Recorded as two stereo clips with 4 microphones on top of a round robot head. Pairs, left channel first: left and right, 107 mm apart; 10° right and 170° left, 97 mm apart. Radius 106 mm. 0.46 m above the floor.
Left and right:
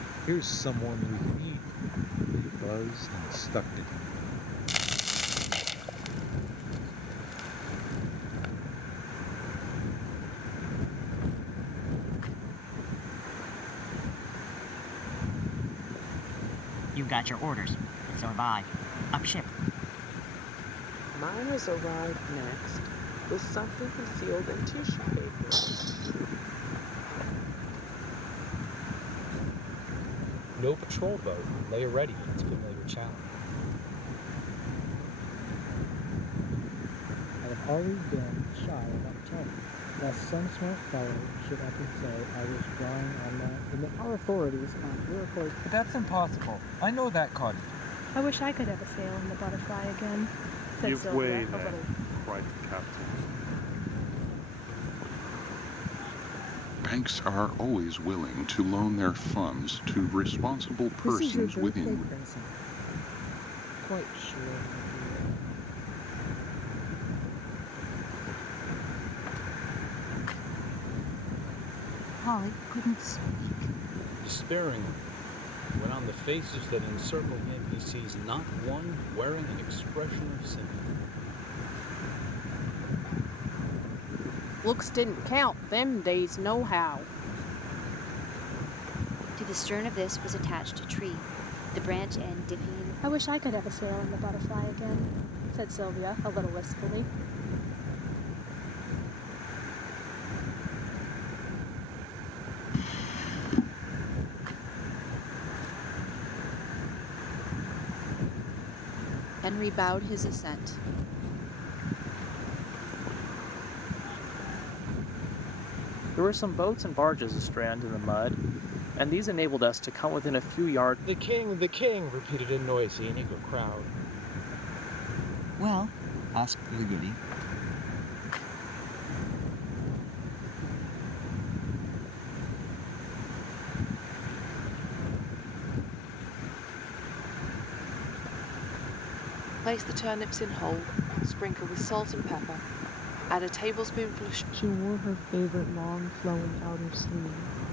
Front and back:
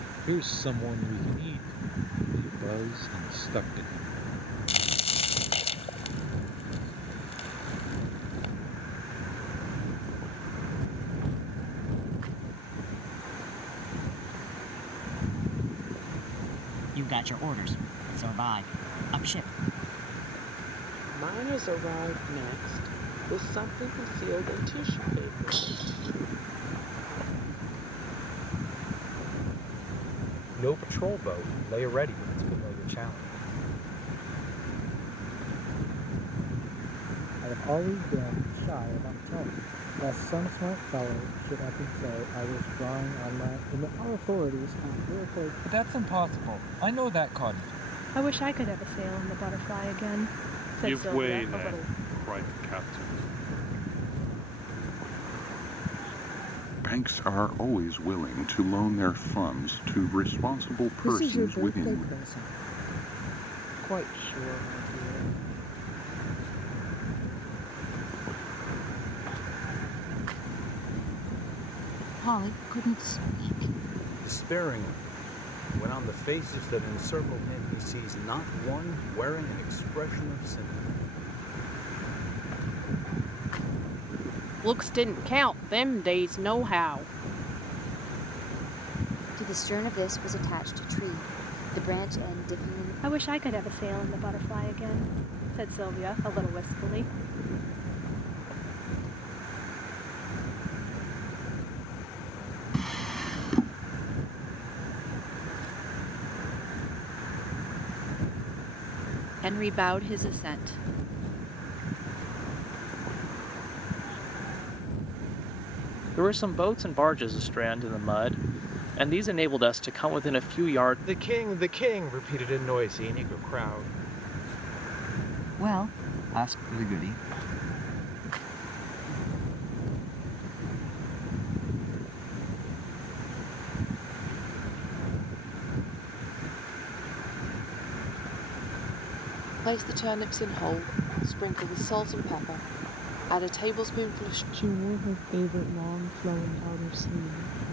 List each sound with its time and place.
0.3 s a man speaking: 145° left
4.7 s a crack: straight ahead
16.9 s a man speaking: 165° left
21.1 s a woman speaking: 140° left
25.5 s breaking glass: 145° right
30.6 s a man speaking: 80° right
37.4 s a man speaking: 105° left
44.0 s a man speaking: 155° left
45.6 s a man speaking: 140° left
48.1 s a woman speaking: 125° left
50.8 s a man speaking: 120° right
56.8 s a man speaking: straight ahead
61.0 s a woman speaking: 25° left
63.8 s a woman speaking: 60° left
72.0 s a woman speaking: 25° left
74.2 s a man speaking: 70° right
84.6 s a woman speaking: 100° left
89.4 s a woman speaking: 5° right
93.0 s a woman speaking: 120° right
102.7 s a drawer: 75° left
109.4 s a woman speaking: 105° left
116.2 s a man speaking: 65° left
121.1 s a woman speaking: 110° right
125.6 s a man speaking: 115° right
139.7 s a woman speaking: 5° left
144.5 s a woman speaking: 165° left